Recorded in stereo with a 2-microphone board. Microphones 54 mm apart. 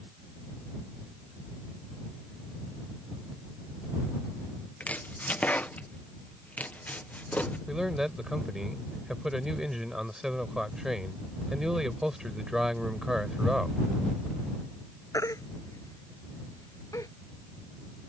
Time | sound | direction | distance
4.8 | chopping | 30° left (ahead or behind) | ?
7.7 | a man speaking | 10° right (ahead or behind) | ?
15.1 | a baby crying | 85° left | ?